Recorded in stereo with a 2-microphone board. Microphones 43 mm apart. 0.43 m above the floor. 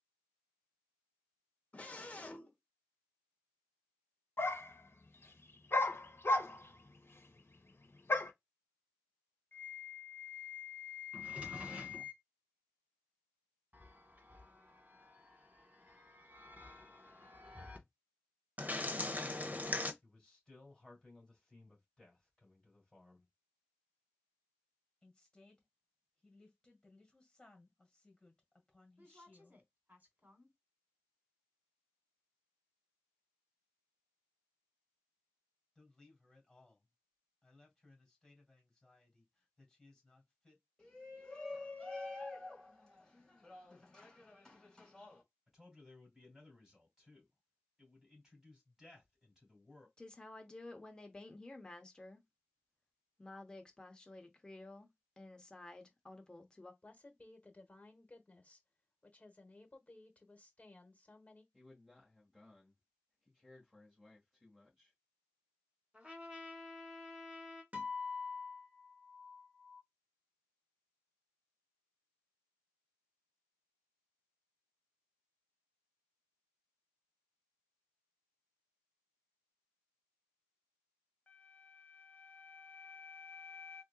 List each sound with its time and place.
1.7 s a scream: 35° left (ahead or behind), 1.1 m
4.4 s a dog barking: 70° left (ahead or behind), 0.8 m
9.5 s a flute: 45° left (ahead or behind), 1.0 m
11.1 s a drawer: 35° right (ahead or behind), 2.0 m
13.7 s a chime: 45° right (ahead or behind), 1.2 m
18.6 s dripping: 40° right (ahead or behind), 0.5 m
20.0 s a man speaking: 5° left (ahead or behind), 2.5 m
25.0 s a woman speaking: 20° left (ahead or behind), 1.8 m
29.0 s a woman speaking: 40° right (ahead or behind), 1.6 m
35.8 s a man speaking: 5° left (ahead or behind), 3 m
40.8 s a shout: 15° left (ahead or behind), 3 m
45.5 s a man speaking: 10° right (ahead or behind), 2.5 m
50.0 s a woman speaking: 20° left (ahead or behind), 0.8 m
56.8 s a woman speaking: 30° left (ahead or behind), 1.1 m
61.5 s a man speaking: 10° right (ahead or behind), 1.5 m
65.9 s a trumpet: 20° right (ahead or behind), 1.5 m
67.7 s a guitar: 35° right (ahead or behind), 1.9 m
81.3 s a flute: 40° left (ahead or behind), 0.6 m